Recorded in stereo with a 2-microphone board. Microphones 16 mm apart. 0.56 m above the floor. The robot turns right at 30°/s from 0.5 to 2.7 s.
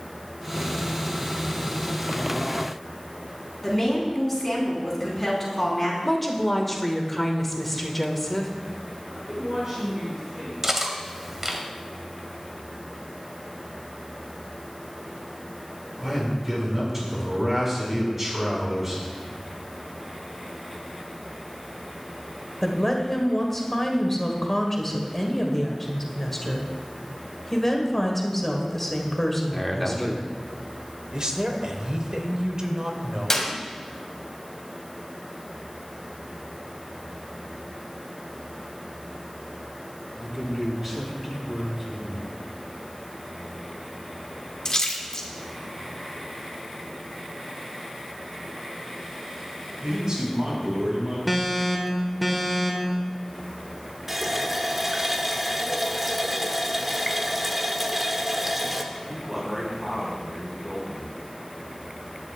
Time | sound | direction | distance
3.6 | a woman speaking | 10° left (ahead or behind) | 5 m
6.0 | a woman speaking | 10° left (ahead or behind) | 2 m
9.1 | a woman speaking | 40° right (ahead or behind) | 5.5 m
10.6 | cutlery clinking | 20° right (ahead or behind) | 1.8 m
16.0 | a man speaking | 15° right (ahead or behind) | 5 m
22.6 | a woman speaking | 20° left (ahead or behind) | 1.9 m
29.5 | a man speaking | centre (ahead or behind) | 1.6 m
31.1 | a man speaking | 50° right (ahead or behind) | 1.8 m
33.3 | a clap | 30° left (ahead or behind) | 2.5 m
40.2 | a man speaking | 20° right (ahead or behind) | 6.5 m
44.6 | a splash | 40° left (ahead or behind) | 1.9 m
49.8 | a man speaking | 50° right (ahead or behind) | 6 m
51.3 | an alarm | 10° right (ahead or behind) | 1.9 m
54.1 | a running tap | 15° right (ahead or behind) | 1.0 m
58.9 | a man speaking | 15° right (ahead or behind) | 4.5 m